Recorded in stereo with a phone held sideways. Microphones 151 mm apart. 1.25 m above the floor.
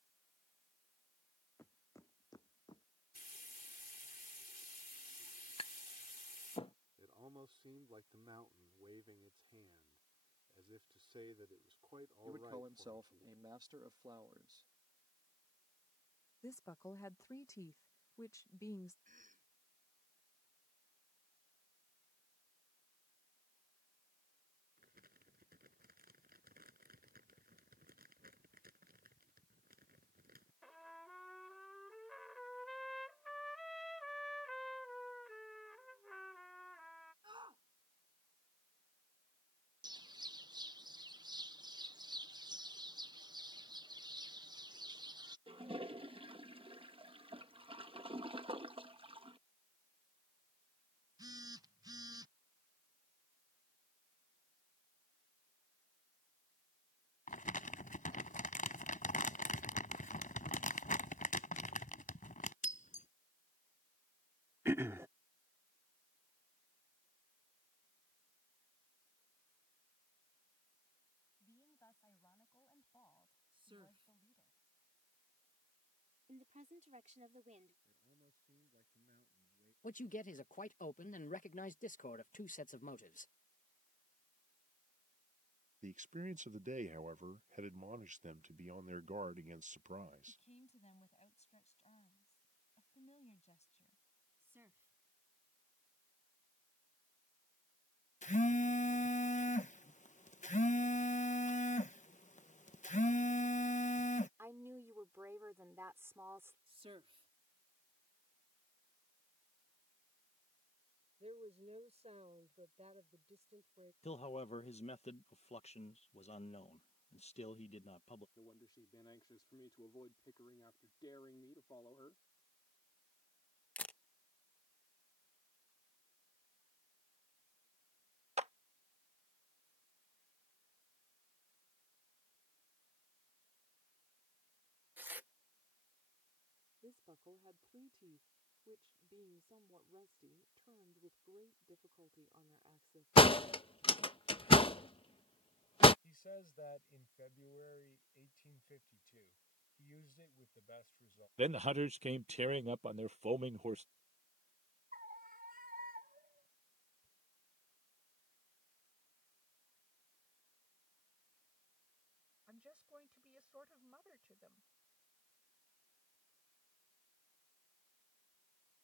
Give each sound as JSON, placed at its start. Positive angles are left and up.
{"t": 1.6, "sound": "footsteps", "side_deg": 15}
{"t": 3.1, "sound": "frying", "side_deg": 75}
{"t": 5.6, "sound": "tapping", "side_deg": 40}
{"t": 7.0, "sound": "a man speaking", "side_deg": -35}
{"t": 12.2, "sound": "a man speaking", "side_deg": -30}
{"t": 16.4, "sound": "a woman speaking", "side_deg": 20}
{"t": 19.1, "sound": "a cough", "side_deg": -60}
{"t": 24.8, "sound": "crumpling", "side_deg": -90}
{"t": 30.6, "sound": "a trumpet", "side_deg": 0}
{"t": 37.2, "sound": "a shout", "side_deg": -35}
{"t": 39.8, "sound": "a bird", "side_deg": -30}
{"t": 45.5, "sound": "a toilet flushing", "side_deg": -35}
{"t": 51.2, "sound": "a phone buzzing", "side_deg": -25}
{"t": 57.3, "sound": "crumpling", "side_deg": 65}
{"t": 62.6, "sound": "breaking glass", "side_deg": 60}
{"t": 64.7, "sound": "throat clearing", "side_deg": -15}
{"t": 71.4, "sound": "a woman speaking", "side_deg": 20}
{"t": 73.5, "sound": "a woman speaking", "side_deg": -35}
{"t": 76.3, "sound": "a woman speaking", "side_deg": -55}
{"t": 77.8, "sound": "a man speaking", "side_deg": -75}
{"t": 79.8, "sound": "a man speaking", "side_deg": 60}
{"t": 85.8, "sound": "a man speaking", "side_deg": -55}
{"t": 90.3, "sound": "a woman speaking", "side_deg": 50}
{"t": 94.4, "sound": "a woman speaking", "side_deg": -15}
{"t": 98.2, "sound": "a phone buzzing", "side_deg": 55}
{"t": 104.4, "sound": "a woman speaking", "side_deg": -15}
{"t": 106.7, "sound": "a woman speaking", "side_deg": -40}
{"t": 111.2, "sound": "a woman speaking", "side_deg": -45}
{"t": 114.0, "sound": "a man speaking", "side_deg": 45}
{"t": 118.4, "sound": "a man speaking", "side_deg": 30}
{"t": 123.8, "sound": "a camera shutter", "side_deg": 10}
{"t": 128.4, "sound": "a clap", "side_deg": -45}
{"t": 135.0, "sound": "tearing paper", "side_deg": -15}
{"t": 136.8, "sound": "a woman speaking", "side_deg": -40}
{"t": 143.2, "sound": "a door slam", "side_deg": 40}
{"t": 146.0, "sound": "a man speaking", "side_deg": 75}
{"t": 151.4, "sound": "a man speaking", "side_deg": -50}
{"t": 154.9, "sound": "a scream", "side_deg": -75}
{"t": 157.0, "sound": "whispering", "side_deg": 30}
{"t": 162.5, "sound": "a woman speaking", "side_deg": -10}